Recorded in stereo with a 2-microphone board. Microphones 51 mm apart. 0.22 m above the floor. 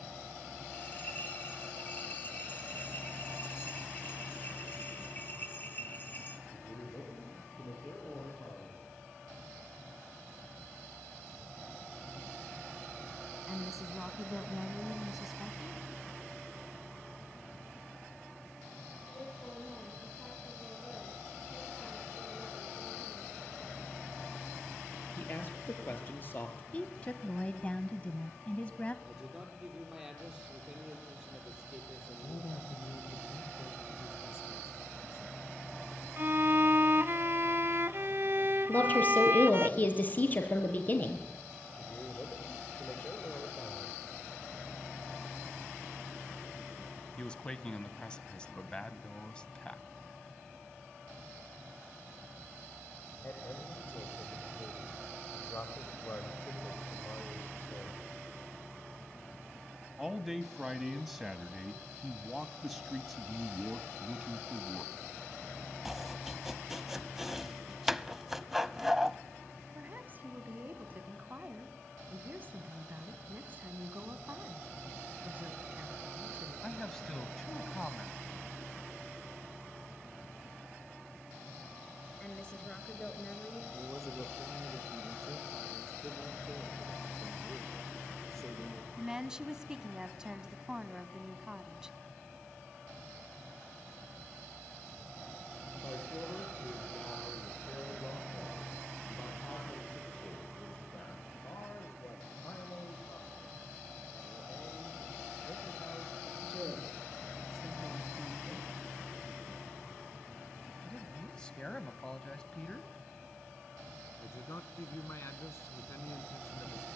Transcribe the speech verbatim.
And Missus Rocker don't know me, Missus Specky? He asked the question softly. Pete took Lloyd down to dinner, and his breath... I did not give you my address with any intention of escapism. That afternoon, the police broke into his residence and said... Walter's so ill that he has deceived her from the beginning. Keep your ears open to make sure no one is following. He was quaking on the precipice of a bad bills attack. At every joke of the occasion, a drop of blood trickled from Mario's chin. All day Friday and Saturday, he walked the streets of New York looking for work. Perhaps he will be able to be quiet and hear something about it next time you go up five, observed the counterpart to the... I have still two comments to make. And Missus Rockerbilt Memory? It was a reply that the intent fighters could not care for what happened a year ago, saving it... The man she was speaking of turned the corner of the new cottage. By quarter to the gallery was fairly well filled, and by five minutes of two it was crowded. Mars was finally calm. Betty obeyed with a friendly house greeting. Good, said Lloyd promptly. Didn't mean to scare him, apologized Peter. I did not give you my address with any intention of escape.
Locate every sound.
0.7 s a bell: 35° left (ahead or behind), 4.5 m
6.5 s a man speaking: 45° left (ahead or behind), 9 m
13.5 s a woman speaking: centre (ahead or behind), 1.8 m
19.1 s a woman speaking: 10° left (ahead or behind), 8.5 m
25.2 s a man speaking: 40° left (ahead or behind), 4 m
26.7 s a woman speaking: 25° left (ahead or behind), 1.1 m
29.1 s a man speaking: 15° right (ahead or behind), 6 m
31.9 s a man speaking: 60° left (ahead or behind), 4.5 m
36.2 s a violin: 45° right (ahead or behind), 0.7 m
38.7 s a woman speaking: 35° left (ahead or behind), 5.5 m
41.8 s a man speaking: 30° left (ahead or behind), 5.5 m
47.2 s a man speaking: 15° left (ahead or behind), 1.1 m
53.2 s a man speaking: 40° left (ahead or behind), 8.5 m
60.0 s a man speaking: 5° right (ahead or behind), 1.1 m
65.8 s chopping: 5° right (ahead or behind), 0.8 m
69.8 s a woman speaking: 35° right (ahead or behind), 1.7 m
76.6 s a man speaking: 5° left (ahead or behind), 1.5 m
82.2 s a woman speaking: 15° left (ahead or behind), 3.5 m
83.7 s a man speaking: 5° left (ahead or behind), 5 m
89.0 s a woman speaking: 15° right (ahead or behind), 1.2 m
95.8 s a woman speaking: 20° left (ahead or behind), 6.5 m
101.3 s a man speaking: 55° left (ahead or behind), 8.5 m
106.4 s a woman speaking: centre (ahead or behind), 8.5 m
110.8 s a man speaking: 15° left (ahead or behind), 1.0 m
114.2 s a man speaking: 55° left (ahead or behind), 2 m